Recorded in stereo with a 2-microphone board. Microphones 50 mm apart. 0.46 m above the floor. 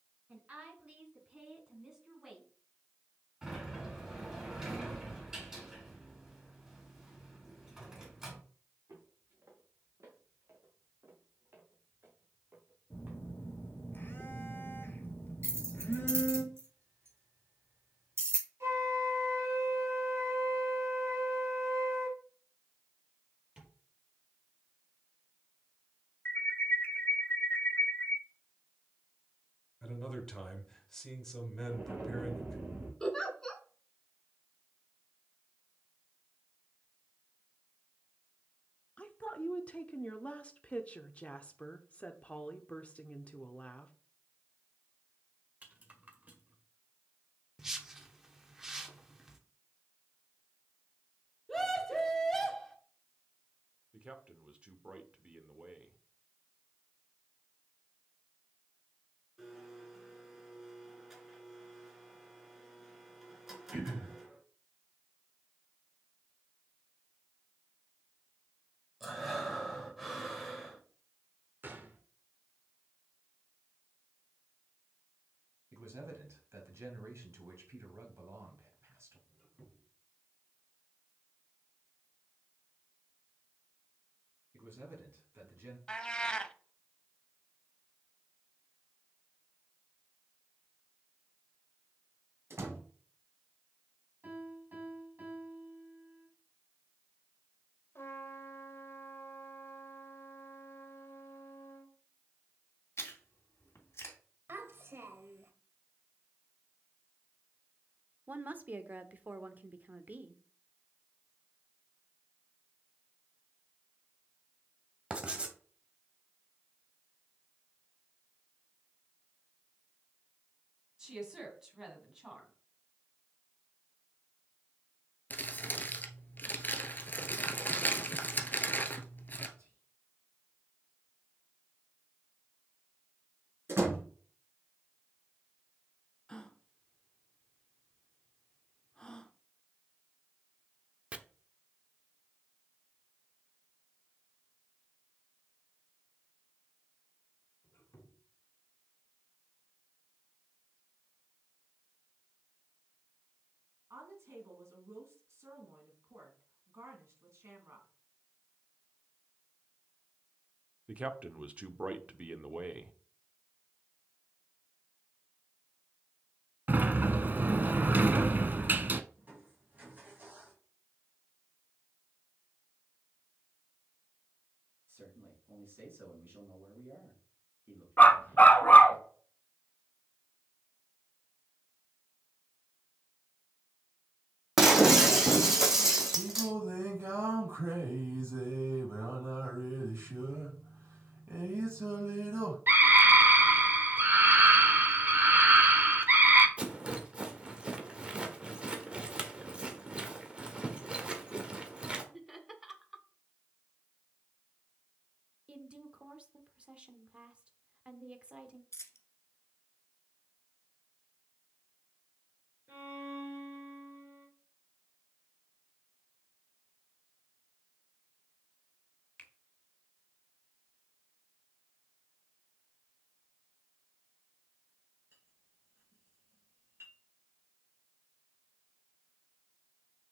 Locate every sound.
0.3 s a woman speaking: 30° right (ahead or behind), 4 m; by 2.5 s centre (ahead or behind), 3.5 m
3.4 s a sliding door: 10° right (ahead or behind), 5.5 m
8.9 s footsteps: 80° right, 4 m; by 13.2 s 35° right (ahead or behind), 3.5 m
12.9 s a phone buzzing: 45° left (ahead or behind), 1.7 m
15.4 s keys jangling: 65° right (ahead or behind), 6 m
18.6 s a flute: 65° right (ahead or behind), 5 m
23.6 s tapping: 20° right (ahead or behind), 5.5 m
26.2 s an alarm: 40° left (ahead or behind), 2.5 m
29.8 s a man speaking: 10° left (ahead or behind), 1.9 m
31.7 s an explosion: 45° right (ahead or behind), 5 m
33.0 s a giggle: 15° left (ahead or behind), 2 m
39.0 s a woman speaking: 30° left (ahead or behind), 0.8 m
45.6 s a rattle: 35° right (ahead or behind), 1.8 m
47.6 s a whoosh: 10° right (ahead or behind), 1.2 m
51.5 s a scream: 10° left (ahead or behind), 1.2 m
53.9 s a man speaking: 25° right (ahead or behind), 1.1 m
59.4 s a blender: 5° right (ahead or behind), 2.5 m
63.7 s throat clearing: 35° right (ahead or behind), 5.5 m
69.0 s breathing: centre (ahead or behind), 2.5 m
71.6 s a gunshot: 45° right (ahead or behind), 1.2 m
75.7 s a man speaking: 70° right (ahead or behind), 3 m
79.3 s a squeak: 5° left (ahead or behind), 4 m
84.5 s a man speaking: 55° right (ahead or behind), 4 m
85.9 s a cat meowing: 20° left (ahead or behind), 0.8 m
92.5 s a door slam: 65° right (ahead or behind), 3 m
94.2 s a piano: 40° right (ahead or behind), 3.5 m
98.0 s a trumpet: 60° left (ahead or behind), 1.5 m
103.0 s chewing: 65° left (ahead or behind), 2.5 m
104.5 s a child speaking: 60° right (ahead or behind), 1.3 m
108.3 s a woman speaking: 35° right (ahead or behind), 0.9 m
115.1 s writing: 25° right (ahead or behind), 1.8 m
121.0 s a woman speaking: 10° right (ahead or behind), 3 m
125.3 s crumpling: 40° left (ahead or behind), 1.2 m
129.6 s whispering: 65° right (ahead or behind), 6 m
133.7 s a door slam: 55° right (ahead or behind), 5 m
136.3 s a gasp: 20° left (ahead or behind), 0.8 m
141.1 s chopping: 25° right (ahead or behind), 0.7 m
147.6 s a squeak: 85° left, 2.0 m
153.9 s a woman speaking: 70° right (ahead or behind), 4 m
160.9 s a man speaking: 30° right (ahead or behind), 0.7 m
166.7 s a sliding door: 40° right (ahead or behind), 0.8 m
169.2 s crushing: 40° right (ahead or behind), 4.5 m
174.9 s a man speaking: 50° right (ahead or behind), 5.5 m
178.0 s a dog barking: 35° left (ahead or behind), 0.9 m
184.6 s breaking glass: 5° right (ahead or behind), 1.8 m
186.2 s singing: 55° right (ahead or behind), 5.5 m
192.7 s a scream: 45° right (ahead or behind), 1.7 m
196.6 s a rattle: 20° right (ahead or behind), 1.4 m
202.1 s laughter: 5° right (ahead or behind), 1.2 m
205.5 s a woman speaking: 25° right (ahead or behind), 1.1 m
208.7 s a dropped coin: 80° left, 1.2 m
212.7 s a violin: 40° right (ahead or behind), 5.5 m
219.2 s a finger snap: 30° left (ahead or behind), 1.4 m
225.1 s a clink: 55° right (ahead or behind), 5 m